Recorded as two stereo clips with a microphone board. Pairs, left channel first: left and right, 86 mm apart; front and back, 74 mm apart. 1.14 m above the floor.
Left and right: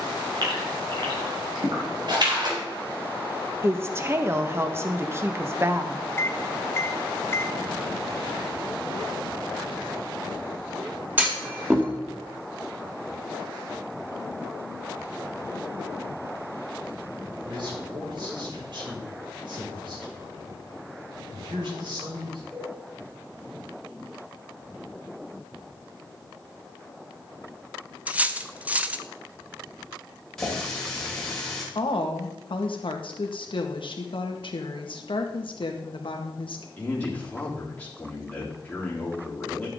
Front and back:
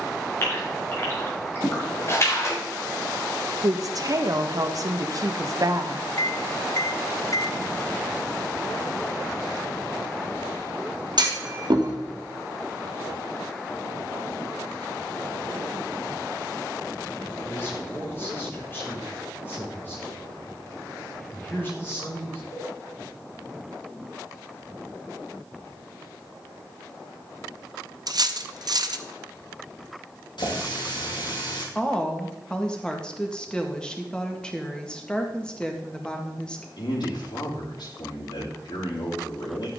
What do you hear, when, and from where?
0.4 s a gasp: 60° right, 5 m
2.1 s a splash: 55° right, 3.5 m
3.6 s a woman speaking: 150° right, 1.2 m
6.2 s a microwave: 30° left, 0.8 m
11.2 s a clunk: 160° right, 2 m
17.4 s a man speaking: 60° right, 6.5 m
22.5 s a cowbell: 5° left, 2.5 m
28.1 s cutlery clinking: 160° right, 0.7 m
30.4 s a running tap: 5° left, 4 m
31.8 s a woman speaking: 75° left, 1.8 m
36.8 s a man speaking: 15° left, 3.5 m